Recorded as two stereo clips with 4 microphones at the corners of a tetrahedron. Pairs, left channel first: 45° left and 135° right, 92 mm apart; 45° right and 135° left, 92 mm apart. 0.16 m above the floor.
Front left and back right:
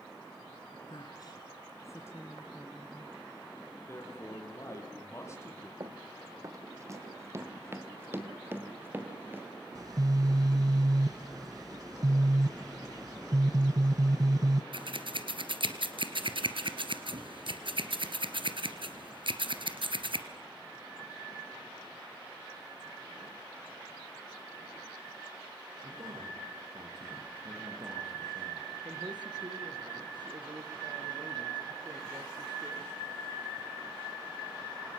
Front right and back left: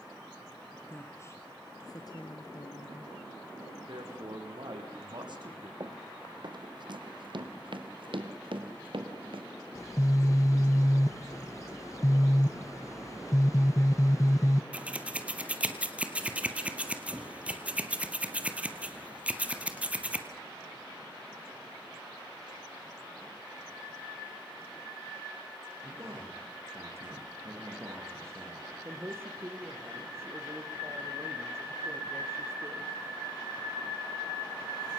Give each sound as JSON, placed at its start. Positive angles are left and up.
{"t": 0.9, "sound": "a woman speaking", "azimuth_deg": 20, "distance_m": 2.5}
{"t": 3.9, "sound": "a man speaking", "azimuth_deg": 105, "distance_m": 6.0}
{"t": 5.8, "sound": "running footsteps", "azimuth_deg": -175, "distance_m": 1.3}
{"t": 9.8, "sound": "a phone buzzing", "azimuth_deg": -90, "distance_m": 0.7}
{"t": 14.7, "sound": "scissors", "azimuth_deg": -150, "distance_m": 2.0}
{"t": 25.8, "sound": "a man speaking", "azimuth_deg": -165, "distance_m": 8.0}
{"t": 28.9, "sound": "a man speaking", "azimuth_deg": -165, "distance_m": 3.0}